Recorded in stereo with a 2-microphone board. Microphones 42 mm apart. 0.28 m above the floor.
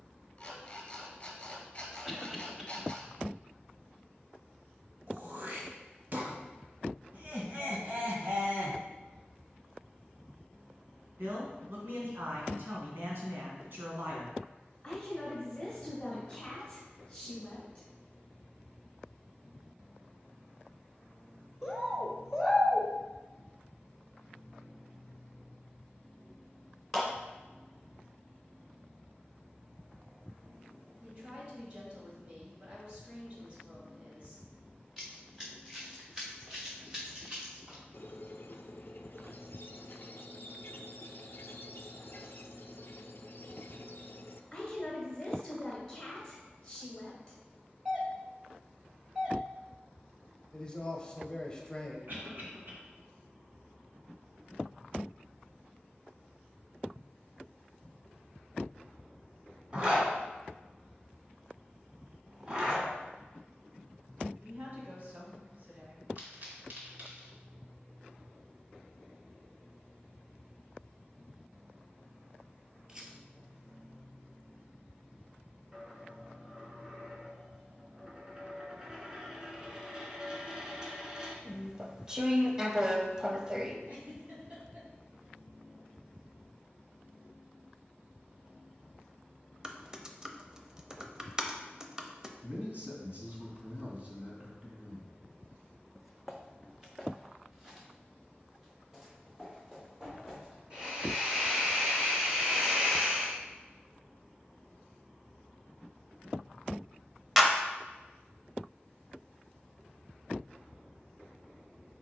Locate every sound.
0.4 s an alarm clock: 25° left (ahead or behind), 1.5 m
2.0 s a cough: 5° right (ahead or behind), 1.1 m
5.1 s throat clearing: 45° right (ahead or behind), 1.1 m
7.1 s laughter: 50° right (ahead or behind), 2.5 m
11.2 s a man speaking: 60° right (ahead or behind), 2 m
14.8 s a woman speaking: 10° left (ahead or behind), 1.6 m
21.6 s a bird: 5° right (ahead or behind), 1.6 m
26.9 s a clap: centre (ahead or behind), 2 m
31.0 s a woman speaking: 30° right (ahead or behind), 1.8 m
35.0 s running footsteps: 5° right (ahead or behind), 2 m; by 37.8 s 20° right (ahead or behind), 3.5 m
37.9 s a squeak: 55° left (ahead or behind), 0.5 m
44.5 s a woman speaking: 10° left (ahead or behind), 1.4 m
47.9 s a doorbell: 20° right (ahead or behind), 1.7 m
50.5 s a man speaking: 20° left (ahead or behind), 1.1 m
52.1 s a cough: 55° right (ahead or behind), 2.5 m
57.0 s footsteps: 35° right (ahead or behind), 0.6 m; by 58.9 s 20° right (ahead or behind), 1.7 m
59.7 s a zipper: 25° right (ahead or behind), 1.8 m
64.4 s a woman speaking: 50° right (ahead or behind), 1.9 m
66.2 s a pop: 45° right (ahead or behind), 2.5 m
72.9 s a rattle: 20° right (ahead or behind), 1.1 m
75.7 s a dropped coin: 20° right (ahead or behind), 1.2 m
81.5 s chewing: 15° right (ahead or behind), 0.7 m
83.9 s a giggle: 35° right (ahead or behind), 2.5 m
89.6 s typing on a keyboard: 15° right (ahead or behind), 0.6 m
92.4 s a man speaking: 30° right (ahead or behind), 2.5 m
96.0 s footsteps: centre (ahead or behind), 0.6 m; by 100.6 s 15° right (ahead or behind), 4 m
100.7 s a hiss: 25° right (ahead or behind), 3 m
107.4 s a clap: centre (ahead or behind), 0.7 m